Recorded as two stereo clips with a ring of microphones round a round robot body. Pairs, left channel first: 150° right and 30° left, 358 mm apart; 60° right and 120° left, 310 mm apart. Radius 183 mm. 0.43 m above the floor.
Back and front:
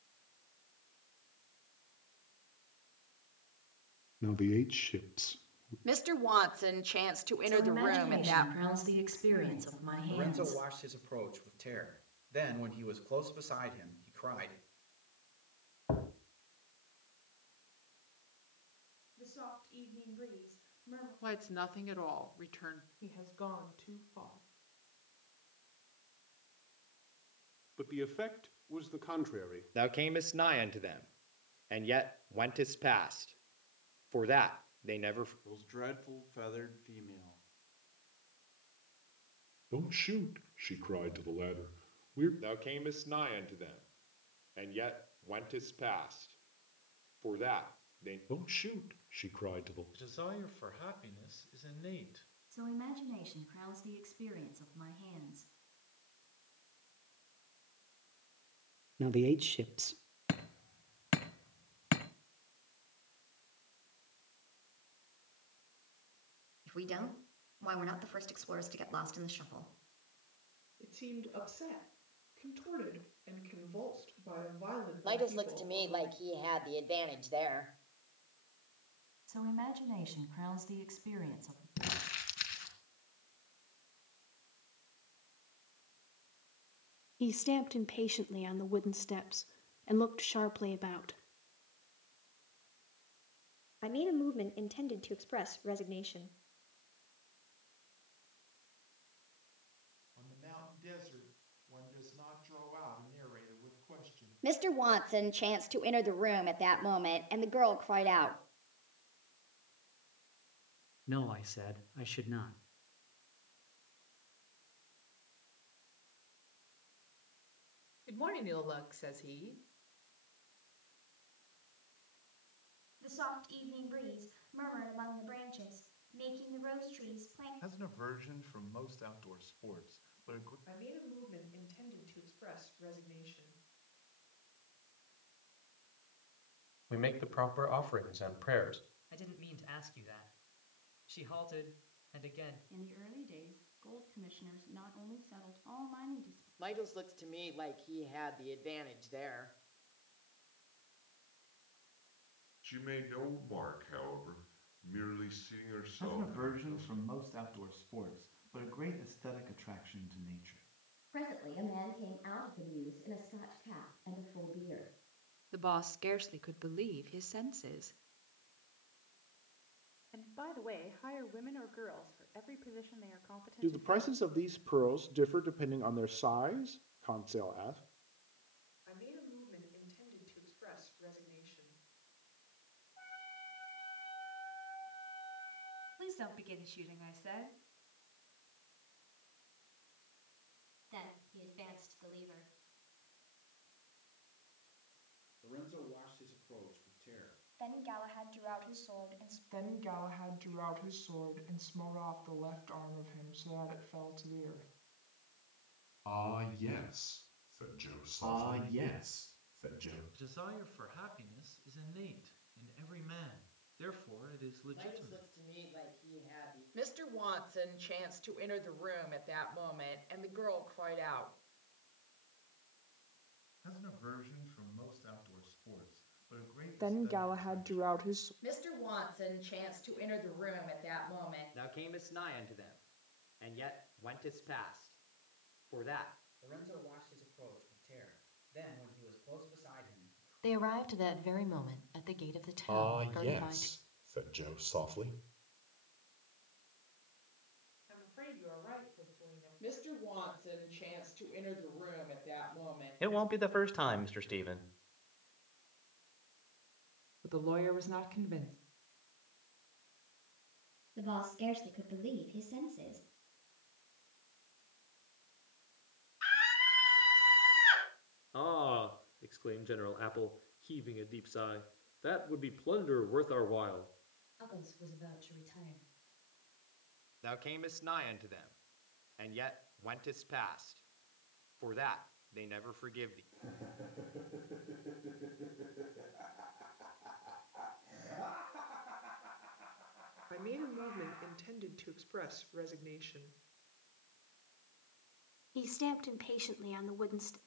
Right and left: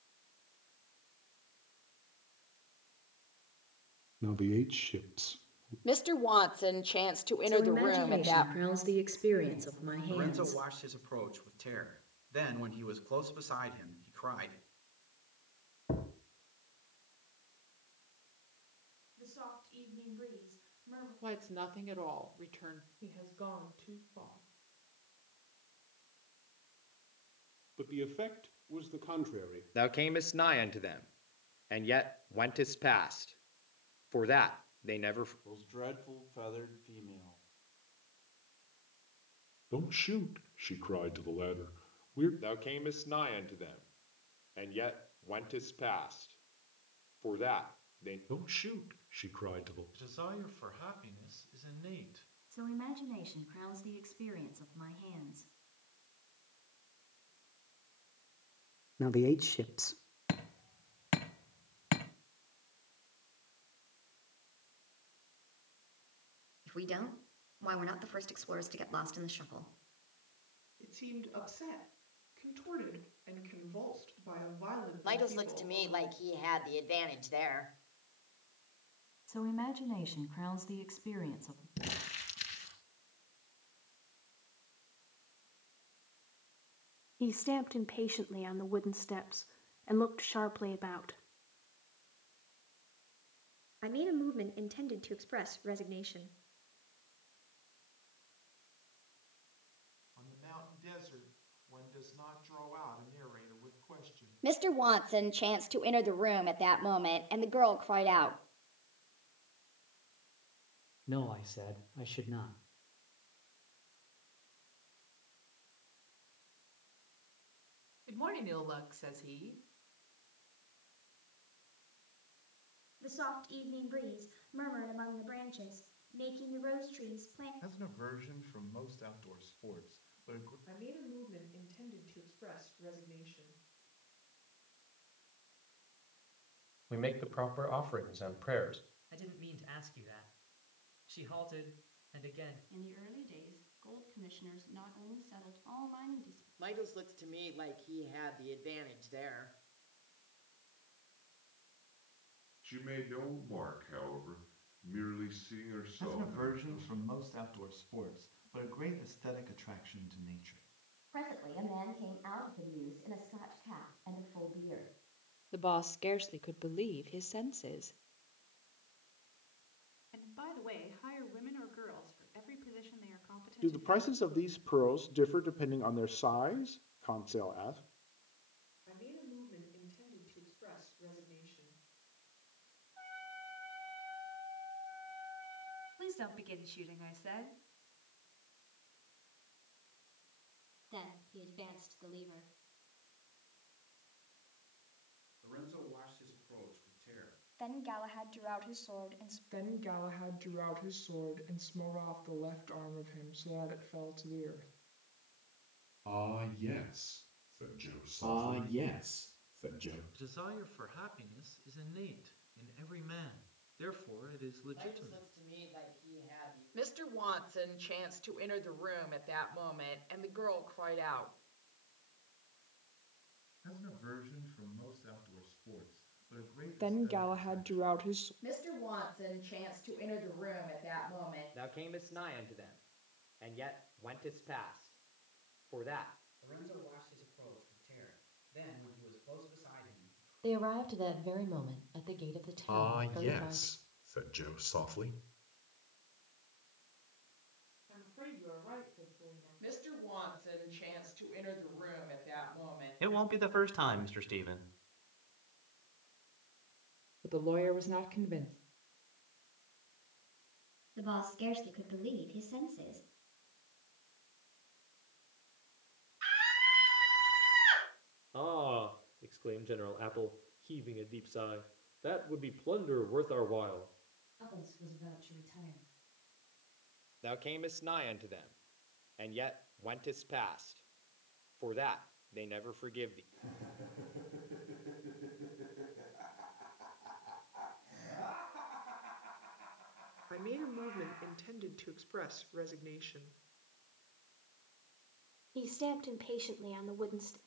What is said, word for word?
Now the eight ships. Mister Watson chanced to enter so the room at that crowns the experience of my hands. Lorenzo watched his approach with terror. Then, when he was close beside him, he cried, "The soft evening breeze murmurs." "Well, it's nothing at all," returned. "He has gone too far." But the effect was the contrary. Thou camest nigh unto them, and yet wentest past. For that they never... Those dreadful feathered female. "Don't shoot," she cried to the latter. We're... Thou camest nigh unto them, and yet wentest past. For that they... Don't shoot, she cried to the... The desire for happiness is innate. So imagination crowns the experience of my hands. Now the eight ships. If we don't, why, we're not the first explorers to get lost in the shuffle. It seemed upset, contorted, and convulsed by a violent... Midas looks to me like he had the advantage there. So imagination crowns the experience of... He stamped impatiently on the wooden steps and looked sharply about. I made a movement intended to express resignation. On the mountain desert, one does not draw out a narrator with question. Mister Watson chanced to enter the room at that moment, and the girl cried out. "No," I said, "I should not." "Good morning, Ill-Luck," says he. The soft evening breeze murmured among the branches, making the rose trees plant... Has an aversion from most outdoor sports, but... A I made a movement intended to express resignation. We make the proper offerings and prayers. I didn't mean to ask you that. She halted, and again. In the early days, gold commissioners not only settled all mining disputes... Midas looks to me like he had the advantage there. She made no remark, however, merely seeing herself... Has an aversion from most outdoor sports, but a great aesthetic attraction to nature. Presently, a man came out of the mews in a Scotch cap and a full beard. The boss scarcely could believe his senses. And by the way, hire women or girls for every position they are competent. Do the prices of these pearls differ depending on their size? Conseil asked. I made a movement intended to express resignation. Please don't begin shooting, I said. Then he advanced the lever. Lorenzo watched his approach with terror. Then Galahad drew out his sword and then Galahad drew out his sword and smote off the left arm of him so that it fell to the earth. Ah, yes, said Joe softly. Ah, yes, said Joe. The desire for happiness is innate in every man. Therefore, it is legitimate. Midas looks to me like he had the... Mister Watson chanced to enter the room at that moment, and the girl cried out. Has an aversion from most outdoor sports. Then Galahad drew out his... Mister Watson chanced to enter the room at that moment. Thou camest nigh unto them, and yet wentest past. For that... Lorenzo watched his approach with terror. Then, when he was close beside him... They arrived at that very moment at the gate of the town. Ah, yes, said Joe softly. I'm afraid you are right, Fitzwilliam. Mister Watson chanced to enter the room at that moment. It won't be the first time, Mister Stephen. But the lawyer was not convinced. The boss scarcely could believe his senses. Ah, exclaimed General Apple, heaving a deep sigh. That would be plunder worth our while. Apples was about to retire. Thou camest nigh unto them, and yet wentest past. For that they never forgive thee. I made a movement intended to express resignation. He stamped impatiently on the wooden st-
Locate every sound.
4.2 s a man speaking: 170° left, 1.0 m
5.8 s a woman speaking: 10° left, 1.0 m
7.5 s a woman speaking: 60° left, 6 m
10.1 s a man speaking: 90° left, 2.5 m
15.9 s a thud: 130° right, 1.6 m
19.2 s a woman speaking: 145° left, 7 m
21.2 s a woman speaking: 175° right, 1.1 m
23.0 s a woman speaking: 175° left, 1.9 m
27.8 s a man speaking: 120° left, 1.2 m
29.8 s a man speaking: 25° right, 0.8 m
35.5 s a man speaking: 120° right, 1.5 m
39.7 s a man speaking: 10° right, 1.6 m
42.4 s a man speaking: 20° right, 1.5 m
48.3 s a man speaking: 150° left, 1.5 m
49.9 s a man speaking: 155° left, 2.5 m
52.5 s a woman speaking: 85° left, 4.5 m
59.0 s a man speaking: 5° left, 0.8 m
60.3 s hammering: 95° right, 0.8 m
66.7 s a woman speaking: 80° left, 2.5 m
70.8 s a woman speaking: 105° left, 9 m
75.0 s a woman speaking: 45° right, 1.5 m
79.3 s a woman speaking: 25° left, 3.5 m
81.8 s crumpling: 130° right, 3.5 m
87.2 s a woman speaking: 130° right, 0.8 m
93.8 s a woman speaking: 150° left, 0.9 m
100.2 s a man speaking: 95° left, 4.5 m
104.4 s a woman speaking: 75° left, 0.9 m
111.1 s a man speaking: 130° right, 1.3 m
118.1 s a woman speaking: 155° left, 2 m
123.0 s a woman speaking: 75° left, 6 m
127.6 s a man speaking: 110° right, 1.9 m
130.7 s a woman speaking: 150° right, 7.5 m
136.9 s a man speaking: 150° right, 2.5 m
139.1 s a man speaking: 170° left, 2 m
142.7 s a woman speaking: 115° left, 4 m
146.6 s a woman speaking: 120° left, 1.5 m
152.6 s a man speaking: 155° right, 5 m
156.0 s a man speaking: 115° left, 3.5 m
161.1 s a woman speaking: 145° left, 4 m
165.5 s a woman speaking: 5° left, 1.0 m
170.1 s a woman speaking: 70° right, 1.7 m
173.6 s a man speaking: 20° right, 0.9 m
178.9 s a woman speaking: 130° right, 8.5 m
183.0 s a trumpet: 140° left, 8.5 m
186.0 s a woman speaking: 80° left, 2.5 m
190.9 s a woman speaking: 45° left, 4.5 m
195.4 s a man speaking: 140° left, 7.5 m
197.6 s a woman speaking: 30° left, 3 m
199.5 s a woman speaking: 65° left, 4 m
206.1 s a man speaking: 170° right, 5.5 m
208.2 s a man speaking: 50° left, 4 m
210.1 s a man speaking: 80° left, 4 m
214.7 s a woman speaking: 150° left, 8 m
216.7 s a woman speaking: 85° left, 1.9 m
223.6 s a man speaking: 115° right, 5 m
226.8 s a woman speaking: 95° left, 0.7 m
228.4 s a woman speaking: 145° right, 6.5 m
231.5 s a man speaking: 155° right, 1.6 m
236.4 s a man speaking: 100° left, 9 m
240.4 s a woman speaking: 165° right, 1.5 m
242.7 s a man speaking: 40° right, 1.8 m
247.9 s a woman speaking: 165° right, 9 m
249.6 s a woman speaking: 135° left, 7.5 m
253.0 s a man speaking: 120° left, 1.8 m
257.2 s a woman speaking: 65° left, 1.4 m
261.0 s a woman speaking: 100° left, 5.5 m
266.2 s a scream: 160° left, 8 m
268.3 s a man speaking: 175° left, 1.1 m
274.4 s a woman speaking: 165° right, 9.5 m
277.2 s a man speaking: 55° left, 1.1 m
283.3 s laughter: 115° left, 8.5 m
290.3 s a woman speaking: 85° left, 1.5 m
295.6 s a woman speaking: 170° right, 1.5 m